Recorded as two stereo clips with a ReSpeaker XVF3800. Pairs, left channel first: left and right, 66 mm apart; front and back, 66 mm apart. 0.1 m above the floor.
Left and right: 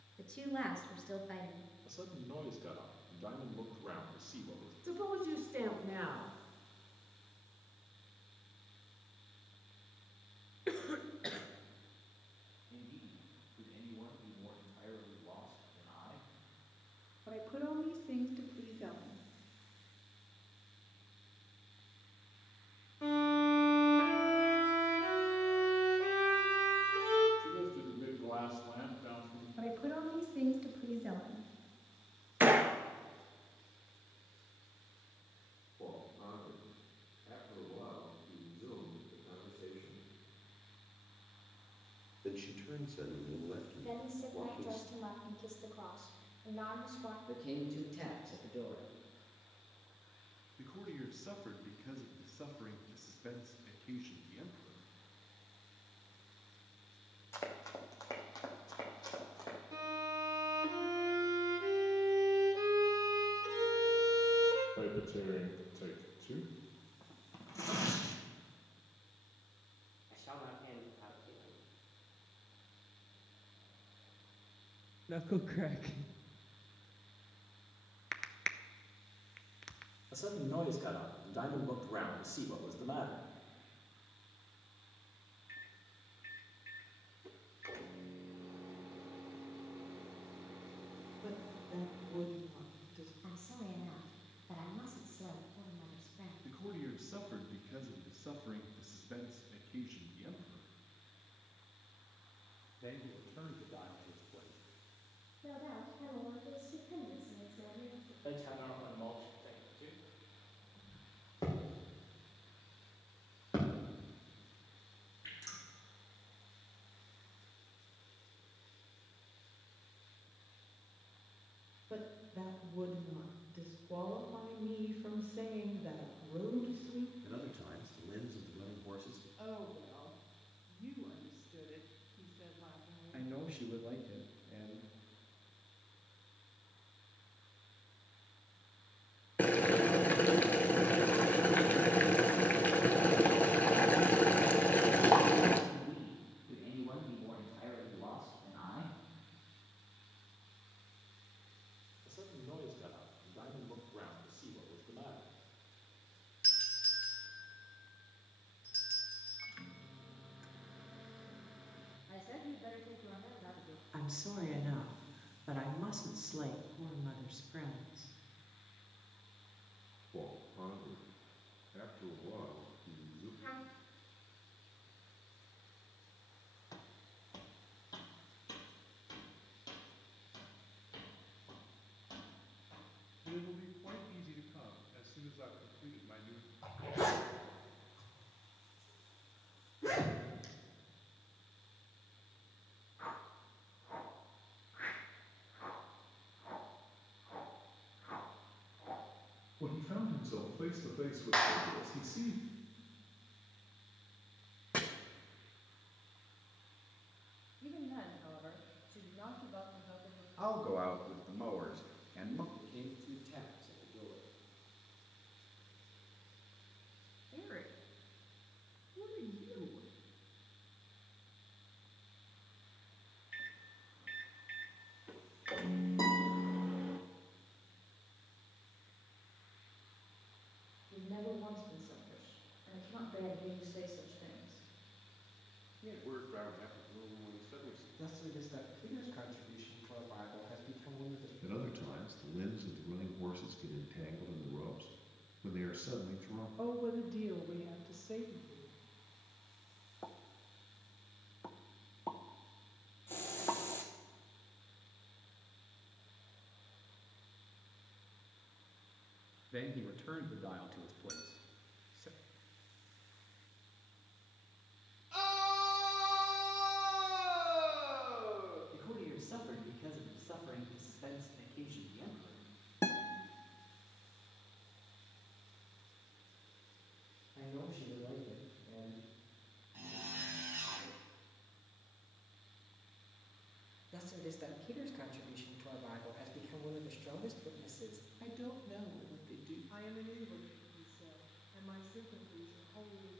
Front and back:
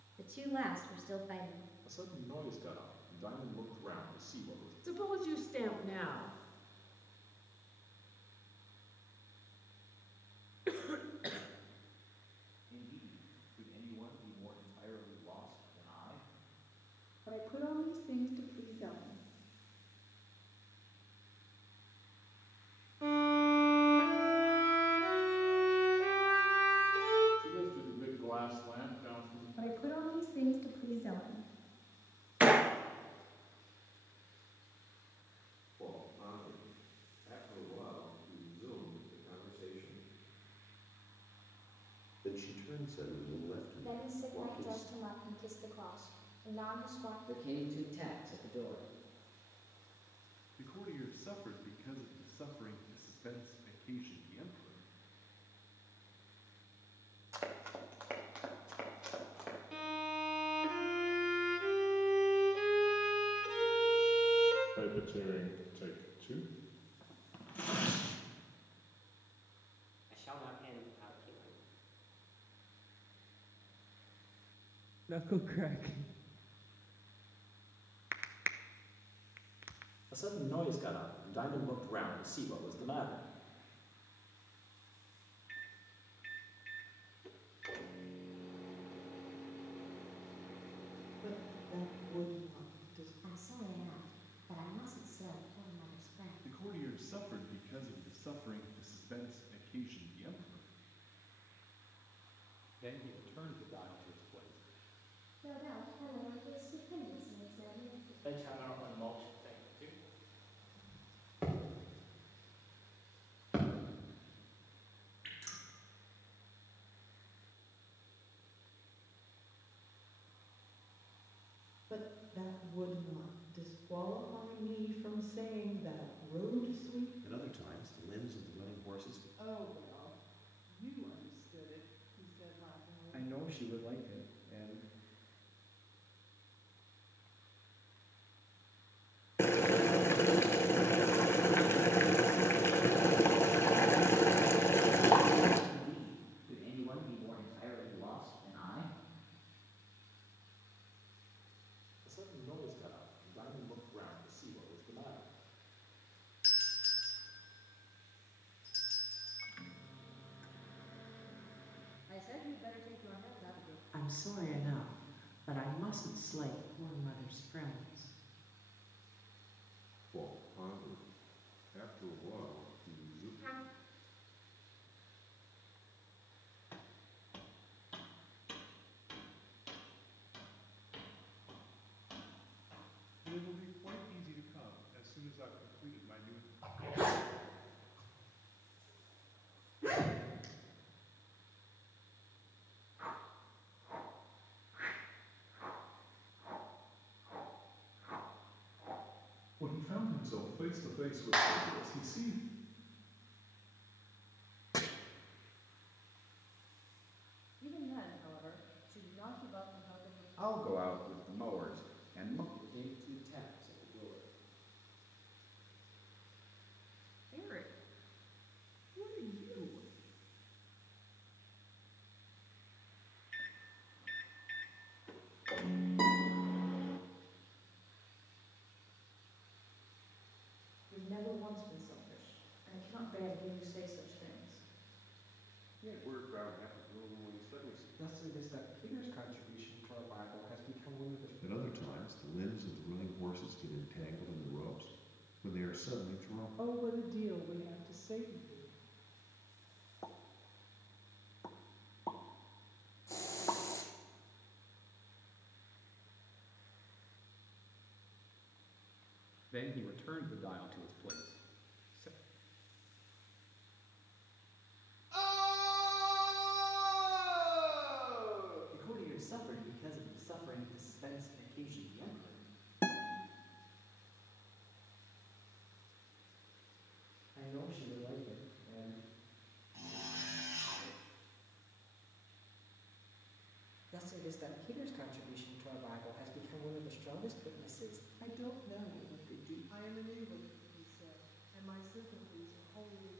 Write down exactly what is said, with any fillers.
The two last were still fighting. A sudden noise got up, and Diamond looked round to see what was... Suppose you stamp now. Indeed, could anyone be more entirely lost than I? But I put on these things to please Ellen. She lifted the big glass lamp down from the... But I put on these things to please Ellen. Paul nodded. After a while, he resumed the conversation. Then she turned suddenly and left me. Then the sick knight dressed him up and kissed the cross. Anon the squire... There came two taps at the door. The courtier suffered because of the suffering the suspense occasioned the emperor. Puppeteering, take two. I shall not end without appealing. Knuckle cracking. A sudden noise got up, and Diamond looked round to see what was the matter. But that wooden one does... I'm sorry I am, but I mustn't sell poor mother's friend. The courtier suffered because of the suffering the suspense occasioned the emperor. Then he returned the dial to its place. No doubt, my lord, this stupendous makes no answer. They cannot run motion, thank you. But that would not disqualify me from saying that road sweep... At other times, the limbs of the running horses... Oh, well, you understood it, he said laughingly. I know she would like it, and... Indeed, could anyone be more entirely lost than I? A sudden noise got up, and Diamond looked round to see what was the matter. I said you'd better take your hand out of your... I'm sorry, I know, but I mustn't slay poor mother's friends. Paul pondered. After a while, he resumed... But it will be quite easy to come as soon as I've completed my new... When he found himself face to face with Cerberus, he seized... Even then, however, should you not give up on helping me? I'll go out with the mowers and mow... There came two taps at the door. Eric, what are you? You've never once been selfish, and I cannot bear to hear you say such things. Yet word round half of Rome when suddenly... Thus it is that Peter's contribution to our Bible has become one of the... At other times, the limbs of the running horses get entangled in the ropes when they are suddenly thrown... Oh, what a deal we have to say to you. Then he returned the dial to its place. So oh! The courtier suffered because of the suffering the suspense occasioned the emperor. I know she would like it, and... Thus it is that Peter's contribution to our Bible has become one of the strongest witnesses. I don't know what they do. I am an Anglican, he said, and my sympathies are wholly...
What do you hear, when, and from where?
0.2 s a woman speaking: 155° left, 1.6 m
1.9 s a man speaking: 170° right, 2 m
4.8 s a woman speaking: 70° right, 1.3 m
10.7 s a cough: 155° left, 1.1 m
12.7 s a man speaking: 140° left, 3.5 m
17.3 s a woman speaking: 10° left, 1.9 m
23.0 s a violin: 135° left, 2 m
27.4 s a man speaking: 90° left, 3.5 m
29.6 s a woman speaking: 20° right, 2.0 m
32.4 s a gunshot: 125° right, 0.7 m
35.8 s a man speaking: 90° left, 4 m
42.2 s a man speaking: straight ahead, 2 m
43.8 s a woman speaking: 170° left, 3 m
47.3 s a man speaking: 170° left, 2 m
50.6 s a man speaking: 5° left, 1.5 m
57.3 s running footsteps: 140° left, 1.5 m; by 59.6 s 95° left, 3.5 m
59.7 s a violin: 105° right, 1.1 m
64.8 s tearing paper: 65° left, 1.6 m
70.1 s a man speaking: 80° left, 3 m
75.1 s a crack: 165° left, 0.5 m
80.1 s a man speaking: 60° left, 2 m
85.5 s a microwave: 105° right, 1.1 m
91.2 s a woman speaking: 155° right, 2.5 m
93.2 s a woman speaking: 165° left, 2 m
96.4 s a man speaking: 150° right, 1.3 m
102.8 s a man speaking: 115° left, 2 m
105.4 s a woman speaking: 140° left, 4 m
108.2 s hammering: 100° left, 3.5 m
115.2 s dripping: 85° left, 3.5 m
121.9 s a woman speaking: 145° right, 2 m
127.2 s a man speaking: 120° right, 1.4 m
129.4 s a woman speaking: 175° right, 2 m
133.1 s a man speaking: 150° right, 1.4 m
139.4 s boiling: 30° left, 0.7 m
145.7 s a man speaking: 115° left, 4.5 m
152.1 s a man speaking: 165° right, 2.5 m
156.4 s a doorbell: 145° left, 2.5 m
159.4 s a microwave: 25° right, 1.0 m
162.1 s a woman speaking: 75° left, 1.5 m
163.9 s a woman speaking: 30° right, 1.4 m
170.1 s a man speaking: 75° left, 1.3 m
173.4 s a trumpet: 105° left, 1.2 m
176.7 s footsteps: 55° left, 1.1 m; by 184.0 s 95° left, 7 m
183.2 s a man speaking: 135° left, 1.6 m
186.6 s a zipper: 125° left, 1.8 m
193.0 s a whoosh: 135° left, 0.8 m
199.6 s a man speaking: 125° left, 3.5 m
201.3 s a clap: 140° left, 1.1 m
204.7 s chopping: 20° left, 1.1 m
207.6 s a woman speaking: 35° left, 1.9 m
210.4 s a man speaking: 170° right, 1.3 m
212.5 s a man speaking: 175° right, 2.5 m
217.3 s a woman speaking: 115° left, 1.2 m
223.3 s a microwave: 55° right, 1.0 m
226.0 s a guitar: 105° left, 3.5 m
230.9 s a woman speaking: 90° left, 4.5 m
235.8 s a man speaking: 165° left, 2.5 m
238.0 s a man speaking: 115° left, 3.5 m
241.4 s a man speaking: 40° right, 1.6 m
246.6 s a woman speaking: 170° left, 2.5 m
250.0 s a pop: 30° left, 1.0 m
253.1 s a hiss: 35° left, 1.1 m
259.5 s a man speaking: 25° right, 1.1 m
261.1 s a clink: 170° left, 0.7 m
265.1 s a scream: 165° right, 2.5 m
268.7 s a man speaking: 145° left, 3.5 m
272.8 s a guitar: 45° left, 0.7 m
277.4 s a man speaking: 95° left, 3.5 m
279.7 s a zipper: 150° right, 3 m
283.9 s a man speaking: 175° left, 2.5 m
288.2 s a woman speaking: 15° left, 2.0 m
289.7 s a woman speaking: 140° left, 3.5 m